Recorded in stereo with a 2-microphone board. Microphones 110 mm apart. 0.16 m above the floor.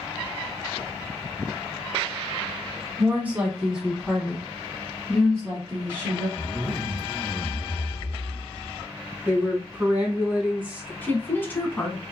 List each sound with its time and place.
3.0 s a woman speaking: 15° right (ahead or behind), 1.2 m; by 6.3 s 20° left (ahead or behind), 1.8 m
6.4 s a zipper: 15° left (ahead or behind), 1.4 m
9.2 s a woman speaking: 15° right (ahead or behind), 1.9 m
11.0 s a woman speaking: 20° left (ahead or behind), 1.0 m